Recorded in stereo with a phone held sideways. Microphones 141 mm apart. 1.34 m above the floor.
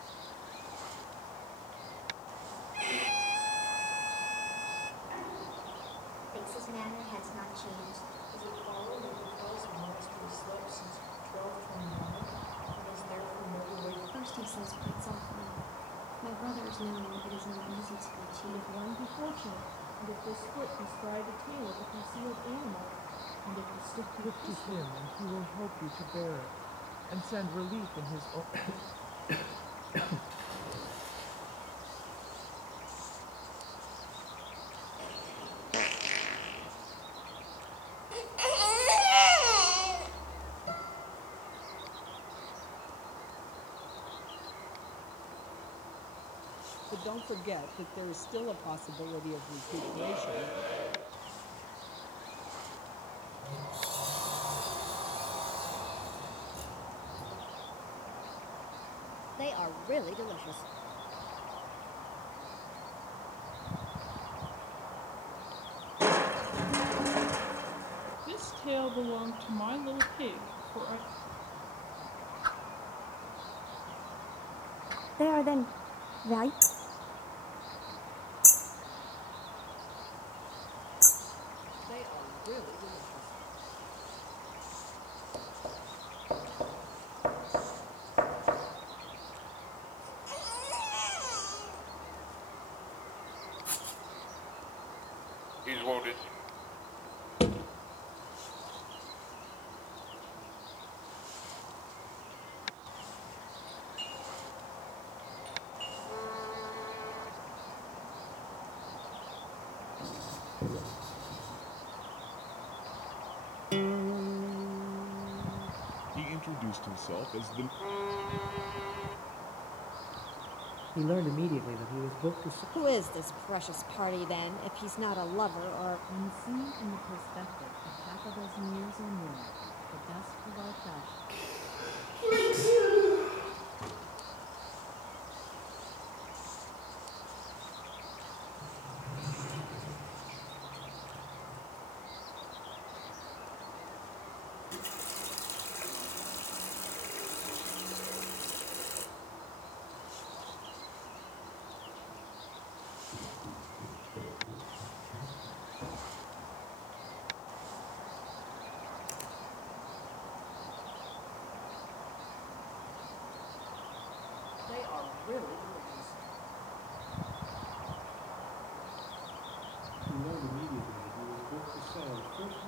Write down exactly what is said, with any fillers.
Fix's manner has not changed. Is it followed that the falls and wants to sleep since twelve twenty-one? It is therefore motivated. First he says quite softly, my brothers know it is not easy to be achieved. If one be fortunate, and if this foot bestride a tail of a concealed animal, and if you stick to it to him, and he will help you to bear it, and send relief in his own. But don't forget that there is still a possibility of recuperation. They are really delicious. This tail belonged to my little pig, for I... They are then right? They are really delicious. He's wounded. He introduced himself as the... He learned immediately that he was booked to... Who is this precious party, then, if he's not a lover or... When seen in the perspective of half a dozen years or more, the best of our fashion... They are really delicious. He learned immediately that he was booked to sail first.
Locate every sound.
2.7 s a violin: 60° right (ahead or behind), 0.9 m
5.0 s knocking: 75° right (ahead or behind), 8.5 m
6.3 s a woman speaking: 5° left (ahead or behind), 5 m
8.3 s a woman speaking: 80° left, 6 m
14.1 s a woman speaking: 5° right (ahead or behind), 3 m
18.4 s a woman speaking: 35° right (ahead or behind), 2 m
24.2 s a woman speaking: 5° right (ahead or behind), 0.9 m
28.5 s a cough: 75° left (ahead or behind), 1.3 m
30.3 s a splash: 45° right (ahead or behind), 6 m
35.0 s a bird: 60° left (ahead or behind), 2 m
38.1 s a baby crying: 10° right (ahead or behind), 2 m
40.7 s a guitar: 50° left (ahead or behind), 5 m
46.9 s a woman speaking: 45° left (ahead or behind), 0.6 m
49.6 s a shout: 45° right (ahead or behind), 8 m
53.2 s a sliding door: 40° right (ahead or behind), 3.5 m
59.4 s a woman speaking: 60° left (ahead or behind), 0.6 m
66.0 s crushing: 15° right (ahead or behind), 0.7 m
68.3 s a woman speaking: 50° right (ahead or behind), 1.8 m
70.0 s a whoosh: 30° right (ahead or behind), 1.0 m
75.2 s a woman speaking: 15° left (ahead or behind), 0.6 m
76.6 s hammering: 20° left (ahead or behind), 1.0 m
81.9 s a woman speaking: 75° left (ahead or behind), 1.9 m
85.3 s knocking: 60° right (ahead or behind), 2.5 m
90.0 s a baby crying: 20° left (ahead or behind), 1.9 m
93.7 s writing: 10° left (ahead or behind), 1.7 m
95.7 s a man speaking: 10° right (ahead or behind), 1.3 m
97.4 s a thud: 45° left (ahead or behind), 1.3 m
103.7 s a doorbell: 55° right (ahead or behind), 8.5 m
106.1 s a violin: 20° left (ahead or behind), 0.8 m
110.0 s writing: 40° right (ahead or behind), 7.5 m
113.7 s a guitar: 65° right (ahead or behind), 0.6 m
116.2 s a man speaking: 50° left (ahead or behind), 0.6 m
117.8 s a violin: centre (ahead or behind), 1.2 m
121.0 s a man speaking: 15° right (ahead or behind), 1.1 m
122.8 s a woman speaking: 40° left (ahead or behind), 0.7 m
126.1 s a woman speaking: centre (ahead or behind), 1.2 m
131.3 s a sneeze: 75° right (ahead or behind), 6 m
133.8 s a crack: centre (ahead or behind), 2 m
138.6 s a sliding door: 20° right (ahead or behind), 9 m
144.7 s a running tap: 15° left (ahead or behind), 1.2 m
153.1 s footsteps: 30° right (ahead or behind), 7 m; by 156.5 s 40° right (ahead or behind), 10 m
159.1 s a finger snap: 65° right (ahead or behind), 3 m
164.7 s a woman speaking: 20° left (ahead or behind), 2.5 m
170.1 s a man speaking: 50° right (ahead or behind), 3 m